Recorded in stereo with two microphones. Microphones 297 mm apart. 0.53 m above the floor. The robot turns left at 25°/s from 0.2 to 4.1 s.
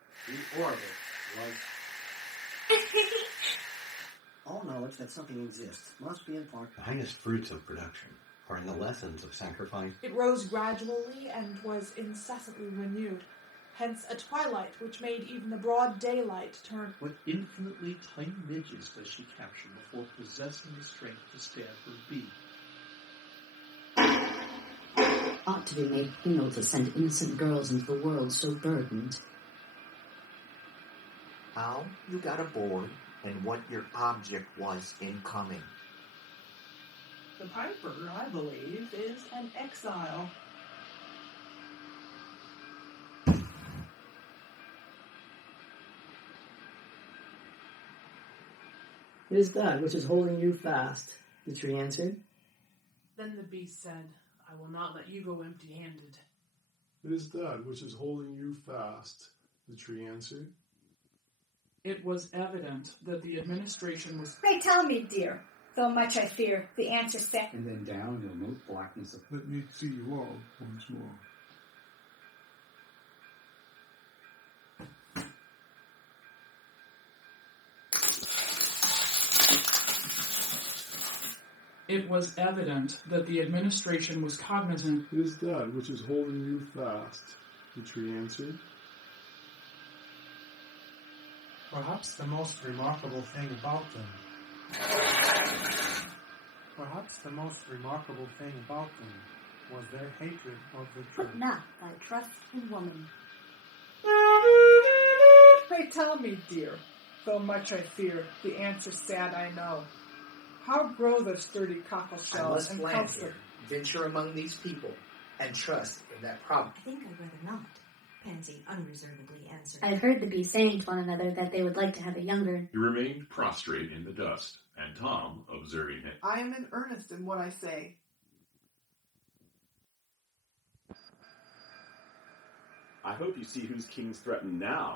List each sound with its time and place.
0.3 s a man speaking: 5° left (ahead or behind), 0.8 m; by 1.7 s 30° left (ahead or behind), 0.8 m
2.7 s a giggle: 55° right (ahead or behind), 0.6 m; by 3.6 s 50° right (ahead or behind), 0.6 m
4.5 s a man speaking: 25° right (ahead or behind), 1.1 m
6.8 s a man speaking: 20° left (ahead or behind), 1.0 m
10.0 s a woman speaking: centre (ahead or behind), 0.9 m
17.0 s a man speaking: 15° right (ahead or behind), 0.9 m
24.0 s ticking: 10° right (ahead or behind), 1.1 m
25.5 s a woman speaking: 15° right (ahead or behind), 0.9 m
31.6 s a man speaking: 15° left (ahead or behind), 0.8 m
37.4 s a woman speaking: 10° left (ahead or behind), 1.2 m
43.3 s an explosion: 35° right (ahead or behind), 1.2 m
49.3 s a man speaking: 20° right (ahead or behind), 1.2 m
53.2 s a woman speaking: 50° right (ahead or behind), 1.1 m
57.0 s a man speaking: 25° right (ahead or behind), 1.6 m
61.8 s a woman speaking: 30° right (ahead or behind), 1.1 m
64.4 s a woman speaking: 30° left (ahead or behind), 0.8 m
67.5 s a man speaking: 25° right (ahead or behind), 0.8 m
69.3 s a man speaking: 35° right (ahead or behind), 1.4 m
74.8 s a drawer: 65° right (ahead or behind), 1.4 m
77.9 s crushing: 20° left (ahead or behind), 0.6 m
81.9 s a woman speaking: 45° right (ahead or behind), 1.2 m
85.1 s a man speaking: 10° left (ahead or behind), 1.6 m
91.7 s a man speaking: 45° right (ahead or behind), 1.6 m
94.7 s a sliding door: 5° left (ahead or behind), 1.7 m
96.8 s a man speaking: 5° right (ahead or behind), 0.7 m
101.2 s a woman speaking: 5° right (ahead or behind), 1.0 m
104.0 s a flute: 25° right (ahead or behind), 0.7 m
105.7 s a woman speaking: 5° left (ahead or behind), 0.8 m
112.3 s a man speaking: 10° right (ahead or behind), 1.4 m
116.8 s a woman speaking: 50° right (ahead or behind), 1.0 m
119.8 s a woman speaking: 30° right (ahead or behind), 1.1 m
122.7 s a man speaking: 45° left (ahead or behind), 0.8 m
126.2 s a woman speaking: 15° right (ahead or behind), 0.8 m
133.0 s a man speaking: 35° left (ahead or behind), 1.2 m